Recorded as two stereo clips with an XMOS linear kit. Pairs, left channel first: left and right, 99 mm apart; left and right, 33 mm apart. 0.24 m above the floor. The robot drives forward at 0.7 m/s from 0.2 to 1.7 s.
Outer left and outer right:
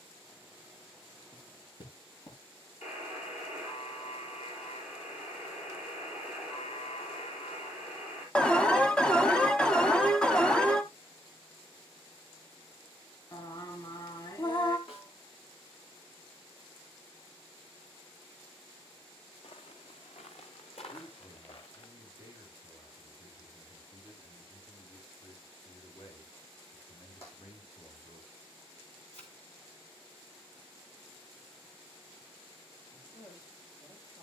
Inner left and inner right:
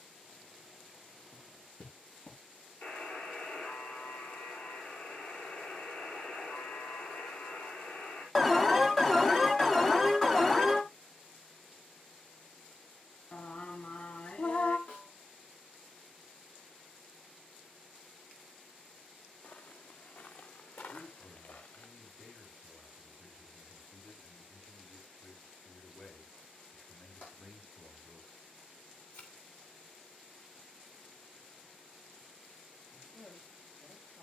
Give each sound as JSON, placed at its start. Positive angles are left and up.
{"t": 1.3, "sound": "footsteps", "side_deg": 50, "distance_m": 5.0}
{"t": 2.8, "sound": "a buzzer", "side_deg": 75, "distance_m": 4.5}
{"t": 8.3, "sound": "an alarm", "side_deg": 10, "distance_m": 1.0}
{"t": 13.3, "sound": "singing", "side_deg": 45, "distance_m": 1.4}
{"t": 14.9, "sound": "a snare drum", "side_deg": 70, "distance_m": 6.5}
{"t": 19.4, "sound": "footsteps", "side_deg": 65, "distance_m": 0.9}
{"t": 20.9, "sound": "a man speaking", "side_deg": 50, "distance_m": 4.5}
{"t": 27.2, "sound": "tapping", "side_deg": 70, "distance_m": 8.5}
{"t": 29.1, "sound": "a thud", "side_deg": 80, "distance_m": 2.5}
{"t": 32.9, "sound": "a woman speaking", "side_deg": 45, "distance_m": 5.5}